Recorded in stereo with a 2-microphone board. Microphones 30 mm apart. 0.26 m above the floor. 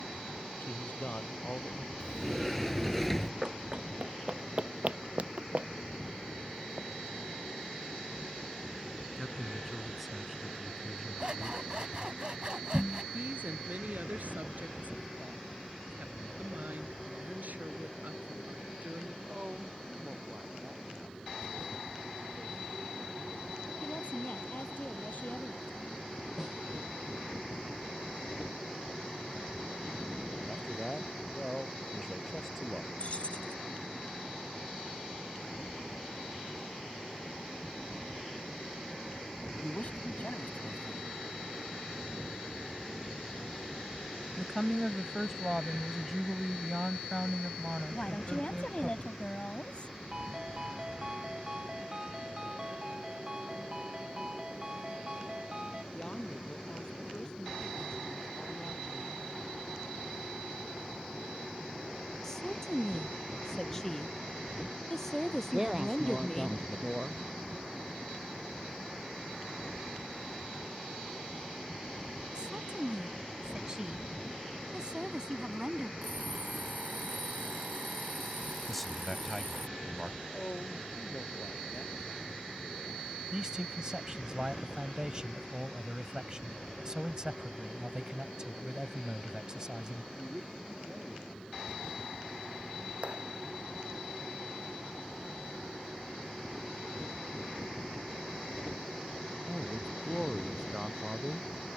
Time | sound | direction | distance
0.6 | a man speaking | 65° left (ahead or behind) | ?
2.0 | a sliding door | 10° left (ahead or behind) | ?
3.4 | running footsteps | 20° right (ahead or behind) | ?
9.2 | a man speaking | centre (ahead or behind) | ?
11.2 | scissors | 35° right (ahead or behind) | ?
13.1 | a woman speaking | 65° right (ahead or behind) | ?
19.2 | a woman speaking | 40° right (ahead or behind) | ?
23.8 | a woman speaking | 50° left (ahead or behind) | ?
26.4 | a snare drum | 15° right (ahead or behind) | ?
30.5 | a man speaking | 5° left (ahead or behind) | ?
33.0 | keys jangling | 45° left (ahead or behind) | ?
39.6 | a man speaking | 50° left (ahead or behind) | ?
44.4 | a woman speaking | 10° right (ahead or behind) | ?
47.9 | a woman speaking | 40° left (ahead or behind) | ?
50.1 | a ringtone | 30° right (ahead or behind) | ?
55.9 | a woman speaking | 30° left (ahead or behind) | ?
62.2 | a woman speaking | 15° left (ahead or behind) | ?
65.5 | a woman speaking | 20° right (ahead or behind) | ?
72.3 | a woman speaking | 30° right (ahead or behind) | ?
76.0 | an alarm clock | 70° right (ahead or behind) | ?
78.7 | a man speaking | 5° left (ahead or behind) | ?
80.3 | a woman speaking | 75° left (ahead or behind) | ?
83.3 | a man speaking | 25° right (ahead or behind) | ?
90.1 | a man speaking | 30° right (ahead or behind) | ?
93.0 | a clap | 50° right (ahead or behind) | ?
99.5 | a man speaking | 10° right (ahead or behind) | ?